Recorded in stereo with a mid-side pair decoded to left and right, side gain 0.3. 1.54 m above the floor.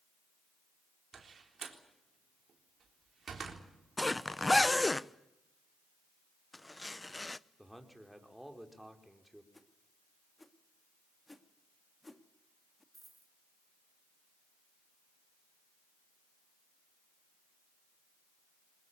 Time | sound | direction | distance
1.1 | a door slam | 65° right | 3.5 m
4.0 | a zipper | 25° left | 0.8 m
7.6 | a man speaking | 5° right | 4.5 m
9.5 | a whoosh | 20° left | 2 m
12.9 | a dropped coin | 20° right | 5 m